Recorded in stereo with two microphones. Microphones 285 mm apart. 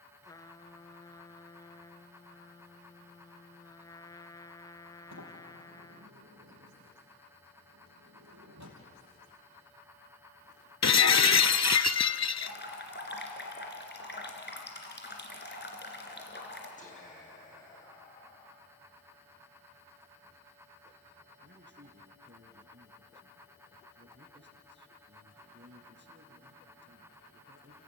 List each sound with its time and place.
0.2 s a trumpet: 15° left (ahead or behind), 0.5 m
5.1 s a sliding door: 75° right (ahead or behind), 4.5 m
10.8 s breaking glass: 65° left (ahead or behind), 0.5 m
12.4 s dripping: 40° left (ahead or behind), 3 m
16.8 s whispering: 25° left (ahead or behind), 8 m
21.4 s a man speaking: 40° right (ahead or behind), 2.5 m